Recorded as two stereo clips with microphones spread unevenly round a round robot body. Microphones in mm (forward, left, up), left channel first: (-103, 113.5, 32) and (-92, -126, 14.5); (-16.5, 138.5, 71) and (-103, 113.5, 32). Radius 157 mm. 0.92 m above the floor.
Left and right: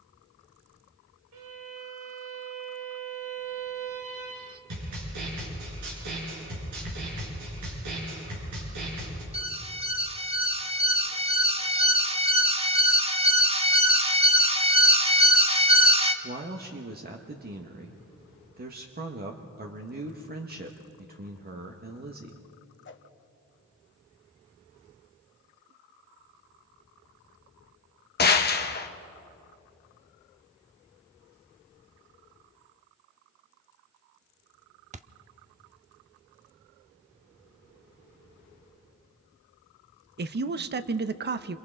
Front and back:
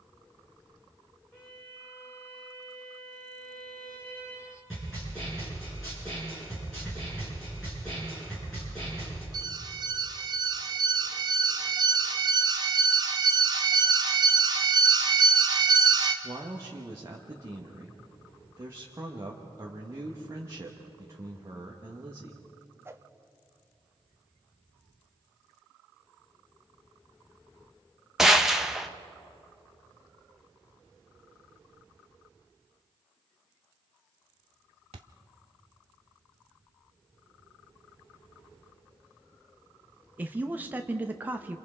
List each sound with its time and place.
1.3 s a violin: 50° right, 1.0 m
4.7 s a snare drum: 70° right, 6.5 m
9.3 s an alarm: 150° right, 1.4 m
16.2 s a man speaking: 130° right, 1.2 m
22.9 s a whoosh: 135° left, 1.1 m
28.2 s a gunshot: 130° left, 1.3 m
34.9 s a thud: 140° right, 0.6 m
40.2 s a man speaking: 120° right, 0.8 m